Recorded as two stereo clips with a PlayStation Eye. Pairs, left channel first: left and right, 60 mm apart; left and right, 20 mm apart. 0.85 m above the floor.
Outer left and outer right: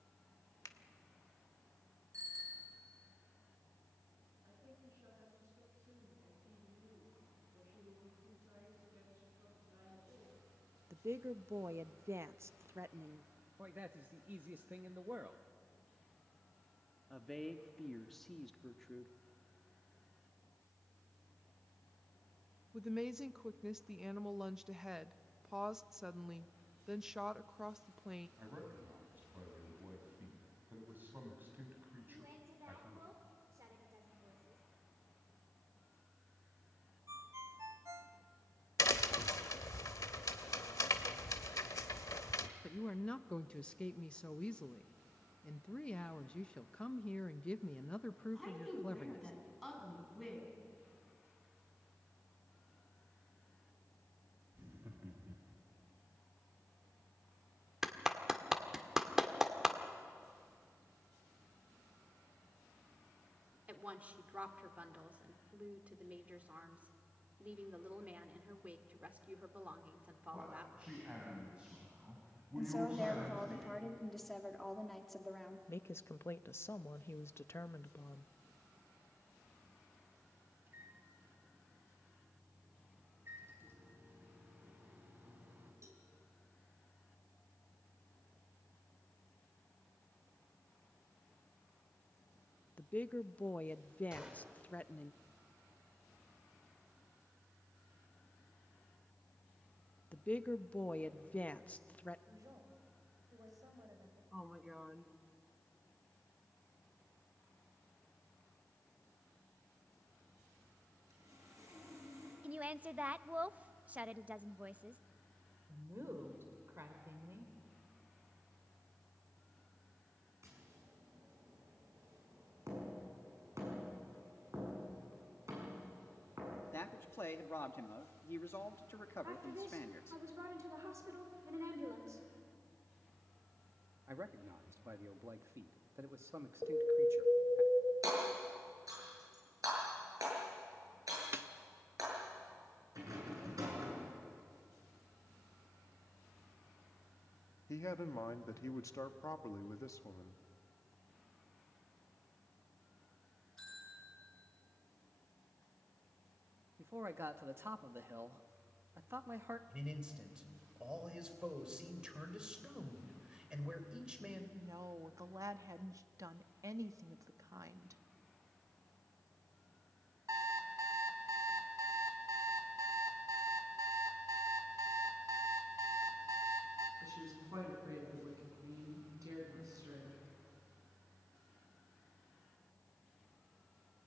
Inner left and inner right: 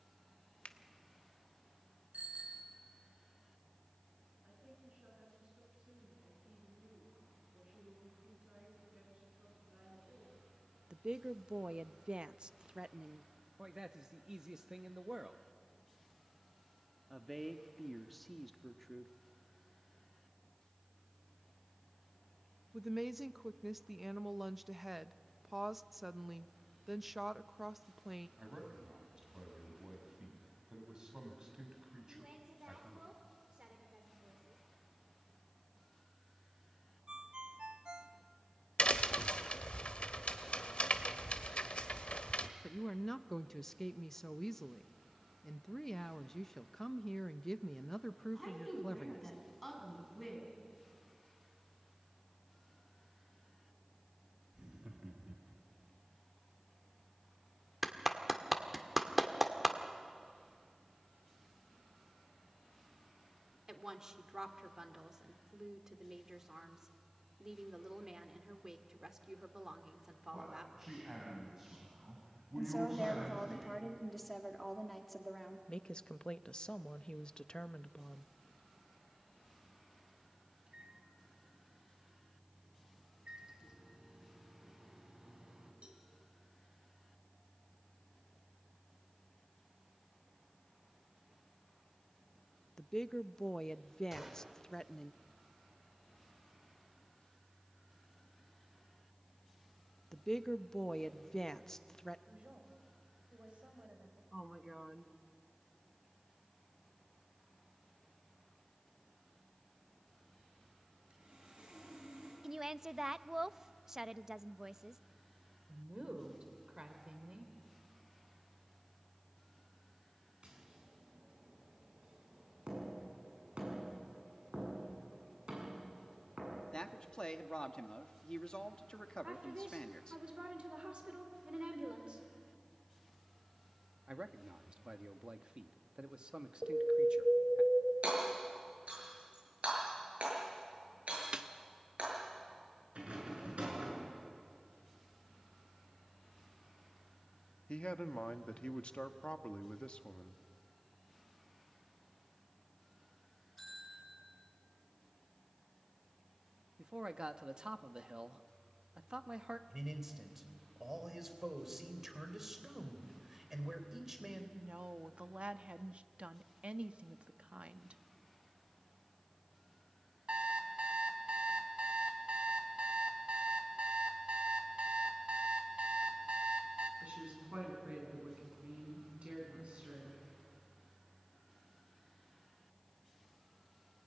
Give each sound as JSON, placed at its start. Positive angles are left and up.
{"t": 0.7, "sound": "a finger snap", "side_deg": 75, "distance_m": 1.1}
{"t": 2.1, "sound": "a bicycle bell", "side_deg": -85, "distance_m": 7.0}
{"t": 4.4, "sound": "a woman speaking", "side_deg": -55, "distance_m": 10.0}
{"t": 10.9, "sound": "a woman speaking", "side_deg": -50, "distance_m": 0.6}
{"t": 13.6, "sound": "a man speaking", "side_deg": -35, "distance_m": 0.8}
{"t": 17.1, "sound": "a woman speaking", "side_deg": 5, "distance_m": 1.1}
{"t": 22.7, "sound": "a woman speaking", "side_deg": -10, "distance_m": 0.6}
{"t": 28.4, "sound": "a man speaking", "side_deg": -35, "distance_m": 5.0}
{"t": 32.1, "sound": "a woman speaking", "side_deg": -60, "distance_m": 2.5}
{"t": 37.1, "sound": "a ringtone", "side_deg": -55, "distance_m": 1.0}
{"t": 38.8, "sound": "a crack", "side_deg": 75, "distance_m": 1.3}
{"t": 42.6, "sound": "a woman speaking", "side_deg": 15, "distance_m": 0.6}
{"t": 48.3, "sound": "a woman speaking", "side_deg": -5, "distance_m": 7.0}
{"t": 54.5, "sound": "laughter", "side_deg": -45, "distance_m": 1.3}
{"t": 57.8, "sound": "a clap", "side_deg": -10, "distance_m": 1.7}
{"t": 63.7, "sound": "a woman speaking", "side_deg": -25, "distance_m": 2.0}
{"t": 70.3, "sound": "a man speaking", "side_deg": -20, "distance_m": 5.5}
{"t": 72.6, "sound": "a woman speaking", "side_deg": 5, "distance_m": 1.8}
{"t": 75.7, "sound": "a woman speaking", "side_deg": 45, "distance_m": 0.7}
{"t": 80.7, "sound": "a microwave", "side_deg": -40, "distance_m": 4.5}
{"t": 85.8, "sound": "a cowbell", "side_deg": -55, "distance_m": 3.5}
{"t": 92.8, "sound": "a woman speaking", "side_deg": 25, "distance_m": 0.5}
{"t": 94.1, "sound": "a gunshot", "side_deg": -15, "distance_m": 3.5}
{"t": 100.1, "sound": "a woman speaking", "side_deg": 20, "distance_m": 0.9}
{"t": 102.3, "sound": "a woman speaking", "side_deg": -80, "distance_m": 5.0}
{"t": 104.3, "sound": "a woman speaking", "side_deg": -10, "distance_m": 1.2}
{"t": 111.1, "sound": "sawing", "side_deg": -65, "distance_m": 8.0}
{"t": 112.4, "sound": "a woman speaking", "side_deg": -25, "distance_m": 0.6}
{"t": 115.7, "sound": "a woman speaking", "side_deg": -45, "distance_m": 2.5}
{"t": 120.4, "sound": "tapping", "side_deg": -55, "distance_m": 7.5}
{"t": 126.7, "sound": "a man speaking", "side_deg": 40, "distance_m": 1.3}
{"t": 129.2, "sound": "a woman speaking", "side_deg": -60, "distance_m": 3.5}
{"t": 134.1, "sound": "a man speaking", "side_deg": -55, "distance_m": 1.2}
{"t": 136.6, "sound": "an alarm", "side_deg": 30, "distance_m": 4.5}
{"t": 138.0, "sound": "hammering", "side_deg": -75, "distance_m": 8.5}
{"t": 141.3, "sound": "a snare drum", "side_deg": -45, "distance_m": 0.7}
{"t": 142.9, "sound": "a rattle", "side_deg": -75, "distance_m": 8.0}
{"t": 147.7, "sound": "a man speaking", "side_deg": 60, "distance_m": 1.2}
{"t": 153.6, "sound": "a bell", "side_deg": 5, "distance_m": 9.0}
{"t": 156.8, "sound": "a man speaking", "side_deg": -45, "distance_m": 1.0}
{"t": 159.7, "sound": "a man speaking", "side_deg": -15, "distance_m": 3.0}
{"t": 164.6, "sound": "a woman speaking", "side_deg": -70, "distance_m": 0.9}
{"t": 170.3, "sound": "an alarm clock", "side_deg": -70, "distance_m": 2.5}
{"t": 177.0, "sound": "a woman speaking", "side_deg": -80, "distance_m": 8.0}